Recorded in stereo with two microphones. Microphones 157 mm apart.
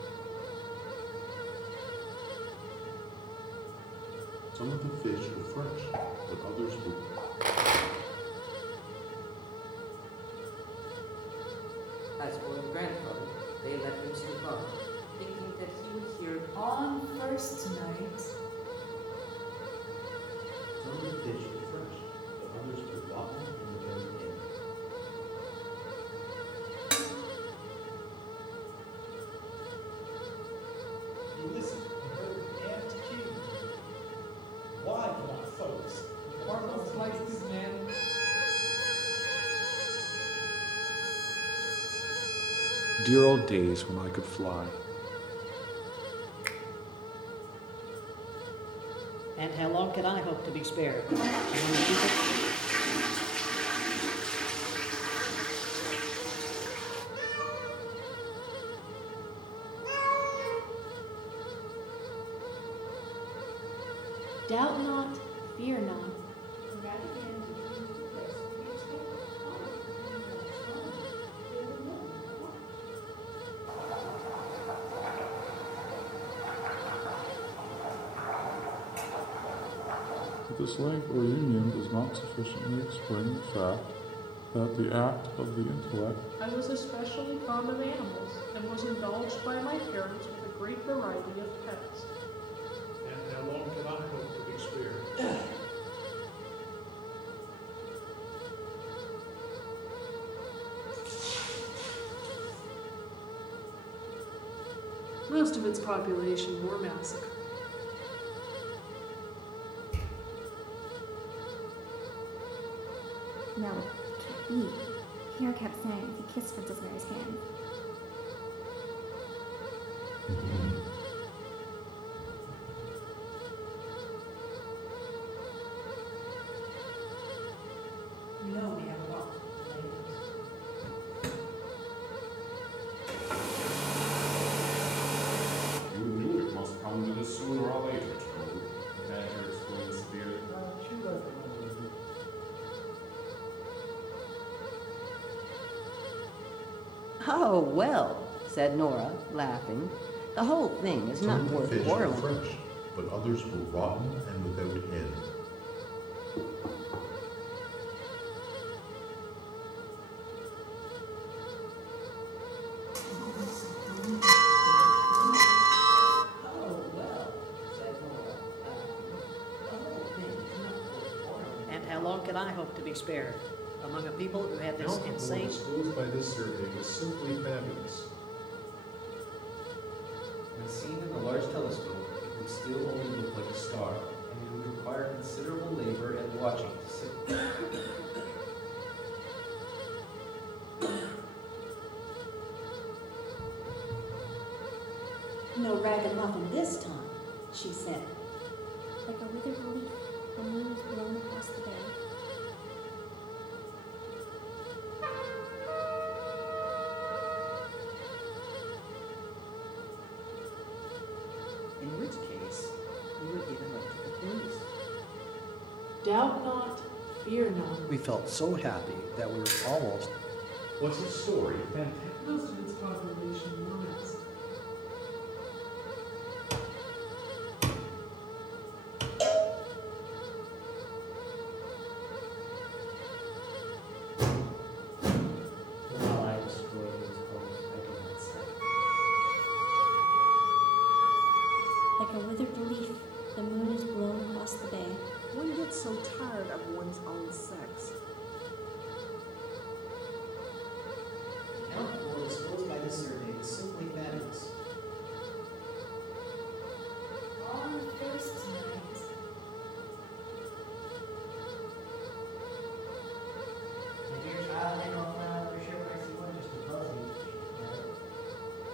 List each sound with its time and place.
4.5 s a man speaking: 40° right (ahead or behind), 1.6 m
5.9 s a pop: 30° left (ahead or behind), 3.5 m
7.4 s a rattle: 60° right (ahead or behind), 0.9 m
12.2 s a man speaking: 25° left (ahead or behind), 1.7 m
16.6 s a woman speaking: 25° left (ahead or behind), 3 m
20.8 s a man speaking: 60° right (ahead or behind), 6.5 m
26.9 s dishes clattering: 5° right (ahead or behind), 1.1 m
31.4 s a man speaking: 50° left (ahead or behind), 3.5 m
36.5 s a man speaking: 40° left (ahead or behind), 2.5 m
37.9 s a violin: 70° right (ahead or behind), 5.5 m
43.0 s a man speaking: centre (ahead or behind), 0.6 m
46.4 s a finger snap: 15° right (ahead or behind), 0.6 m
49.4 s a man speaking: 45° left (ahead or behind), 0.9 m
51.1 s a toilet flushing: 5° left (ahead or behind), 0.5 m
57.2 s a cat meowing: 25° left (ahead or behind), 1.2 m
60.4 s a violin: 85° right, 2 m
64.5 s a woman speaking: 45° left (ahead or behind), 1.0 m
66.7 s a woman speaking: 60° right (ahead or behind), 5 m
73.7 s boiling: 55° right (ahead or behind), 4.5 m
80.5 s a man speaking: 30° left (ahead or behind), 0.6 m
86.4 s a woman speaking: 25° left (ahead or behind), 1.3 m
93.0 s a man speaking: 45° right (ahead or behind), 2.5 m
95.2 s a gasp: 40° left (ahead or behind), 2 m
100.9 s a splash: 40° right (ahead or behind), 4 m
105.3 s a woman speaking: centre (ahead or behind), 1.3 m
109.9 s a door slam: 70° left (ahead or behind), 1.9 m
113.6 s a woman speaking: 25° right (ahead or behind), 0.7 m
120.3 s breathing: 50° left (ahead or behind), 1.2 m
122.2 s footsteps: 80° right, 6.5 m
128.4 s a woman speaking: 65° left (ahead or behind), 3.5 m
130.8 s a drawer: 75° right (ahead or behind), 1.2 m
133.1 s a hair dryer: centre (ahead or behind), 1.2 m
135.9 s a man speaking: 20° right (ahead or behind), 3.5 m
140.5 s a man speaking: 60° left (ahead or behind), 2 m
147.2 s a woman speaking: 5° right (ahead or behind), 0.7 m
151.2 s a man speaking: centre (ahead or behind), 2.5 m
156.4 s knocking: 35° left (ahead or behind), 1.0 m
162.9 s a chime: 20° right (ahead or behind), 0.6 m
166.3 s a woman speaking: 75° right (ahead or behind), 3.5 m
171.7 s a man speaking: centre (ahead or behind), 0.9 m
174.6 s a man speaking: 10° right (ahead or behind), 2 m
180.5 s a man speaking: 5° left (ahead or behind), 2.5 m
187.3 s a cough: 40° right (ahead or behind), 5 m
193.4 s footsteps: 45° right (ahead or behind), 1.8 m; by 194.4 s 10° right (ahead or behind), 1.9 m
195.6 s a woman speaking: 35° left (ahead or behind), 1.5 m
199.1 s a woman speaking: 30° right (ahead or behind), 0.8 m
205.0 s a trumpet: 20° right (ahead or behind), 1.3 m
211.8 s a man speaking: 15° left (ahead or behind), 1.0 m
216.0 s a woman speaking: 40° right (ahead or behind), 1.4 m
217.9 s a man speaking: centre (ahead or behind), 0.7 m
219.4 s chewing: 45° left (ahead or behind), 3 m
220.8 s a man speaking: 60° right (ahead or behind), 1.5 m
222.2 s a woman speaking: 85° right, 6.5 m
226.5 s an alarm clock: 50° right (ahead or behind), 0.7 m
229.2 s a cowbell: centre (ahead or behind), 3 m
234.2 s a whoosh: 25° right (ahead or behind), 2.0 m
235.9 s a man speaking: 70° right (ahead or behind), 4.5 m
238.6 s a flute: 65° right (ahead or behind), 4.5 m
242.0 s a woman speaking: 35° left (ahead or behind), 1.0 m
245.3 s a woman speaking: 15° right (ahead or behind), 0.8 m
251.5 s a man speaking: 65° left (ahead or behind), 4 m
257.4 s a woman speaking: 60° left (ahead or behind), 2 m
264.1 s a man speaking: 45° right (ahead or behind), 5.5 m